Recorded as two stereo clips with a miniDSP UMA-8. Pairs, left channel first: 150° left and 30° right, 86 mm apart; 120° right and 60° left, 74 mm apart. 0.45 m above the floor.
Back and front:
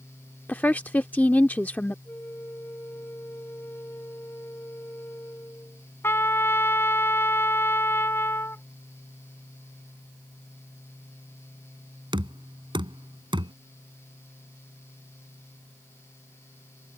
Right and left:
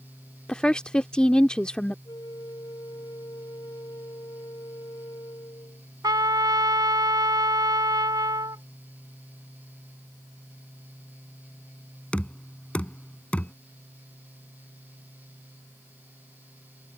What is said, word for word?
The first fifteen inches from the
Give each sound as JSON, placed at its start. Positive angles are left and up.
{"t": 0.5, "sound": "a woman speaking", "azimuth_deg": -175}
{"t": 2.0, "sound": "a flute", "azimuth_deg": -145}
{"t": 6.0, "sound": "a trumpet", "azimuth_deg": 90}
{"t": 12.1, "sound": "knocking", "azimuth_deg": -45}